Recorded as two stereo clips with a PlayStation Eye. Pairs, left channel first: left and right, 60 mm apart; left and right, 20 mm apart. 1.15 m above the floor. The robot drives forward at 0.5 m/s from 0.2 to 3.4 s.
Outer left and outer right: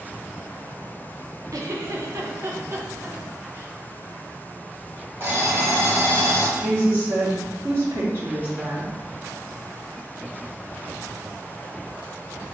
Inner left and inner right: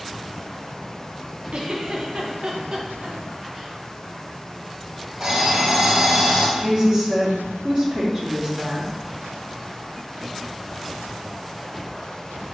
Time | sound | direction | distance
1.5 | a giggle | 65° right (ahead or behind) | 0.9 m
5.2 | an alarm clock | 45° right (ahead or behind) | 3 m
6.6 | a woman speaking | 40° right (ahead or behind) | 2.5 m